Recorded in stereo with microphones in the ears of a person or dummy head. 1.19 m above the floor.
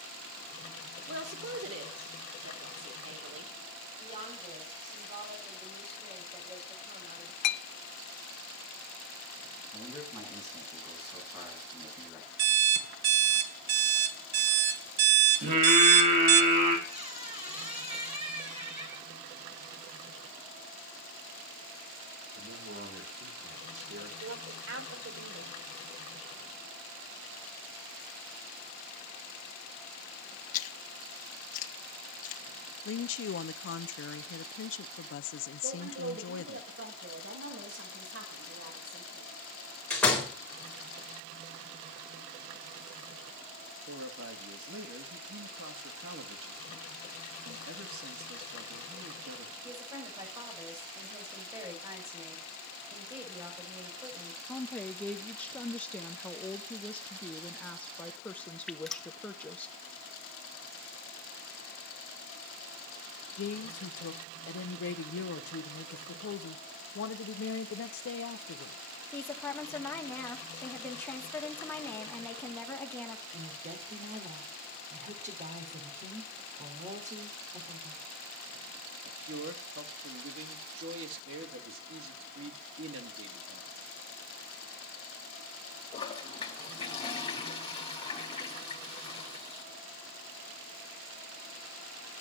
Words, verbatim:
Well, I suppose it is, said Roxy angrily. Beyond this, symbolic of the new strength that was to come out of... I wonder if my instinct will go so far as to make me right. Ling Chu, on the contrary, had a penchant for buses and seemed to enjoy them. Four or five years later, he came across her television. And ever since their struggle, he was better. He's a friend of my father's, and has been very kind to me. Indeed, he offered me an appointment. Pompey gave each to understand how old he was to be when asked by persons who wished to purchase. James, who took at any rate a year or two to make his proposal, wanted to be married the next day afterward. These apartments are mine now. They have been transferred into my name, and they can never again... And if that be my lot, I hope to die for the king, for royalty, or for them. A pure, healthful living, joyous air that is easy to breathe, inundated him.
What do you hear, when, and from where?
1.1 s a woman speaking: 75° right (ahead or behind), 3 m
4.0 s a woman speaking: 35° right (ahead or behind), 7 m
7.4 s a clink: 55° left (ahead or behind), 0.6 m
9.7 s a man speaking: 20° right (ahead or behind), 9.5 m
12.4 s an alarm clock: 60° right (ahead or behind), 1.4 m
15.4 s singing: 55° right (ahead or behind), 5 m
16.9 s a squeak: 30° right (ahead or behind), 3.5 m
22.4 s a man speaking: 65° right (ahead or behind), 4.5 m
24.2 s a woman speaking: 85° right, 4.5 m
30.5 s chewing: 45° left (ahead or behind), 1.2 m
32.9 s a woman speaking: 65° left (ahead or behind), 0.6 m
35.6 s a woman speaking: 70° right (ahead or behind), 6.5 m
39.9 s a door slam: 5° left (ahead or behind), 4 m
43.9 s a man speaking: 80° right, 2.5 m
49.6 s a woman speaking: 20° right (ahead or behind), 5 m
54.5 s a woman speaking: 5° left (ahead or behind), 0.6 m
58.7 s dripping: 5° left (ahead or behind), 1.0 m
63.4 s a woman speaking: 70° left (ahead or behind), 0.8 m
69.1 s a woman speaking: 10° left (ahead or behind), 2 m
73.3 s a woman speaking: 35° right (ahead or behind), 4 m
79.0 s a man speaking: 75° right (ahead or behind), 2 m
85.9 s a toilet flushing: 30° left (ahead or behind), 2.5 m